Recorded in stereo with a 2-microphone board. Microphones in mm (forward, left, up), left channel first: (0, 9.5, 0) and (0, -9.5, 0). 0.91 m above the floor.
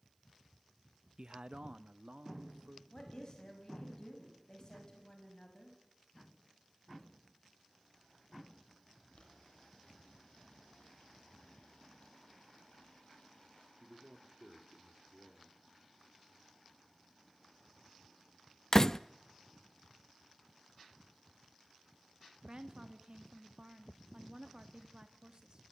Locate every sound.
1.2 s a man speaking: 45° right (ahead or behind), 0.6 m; by 2.8 s 75° right (ahead or behind), 2.5 m
2.9 s a woman speaking: 35° left (ahead or behind), 6 m
9.1 s boiling: 85° left, 9 m
13.8 s a man speaking: 50° right (ahead or behind), 2.5 m
18.7 s a door slam: 25° left (ahead or behind), 0.5 m
22.5 s a woman speaking: 45° right (ahead or behind), 1.5 m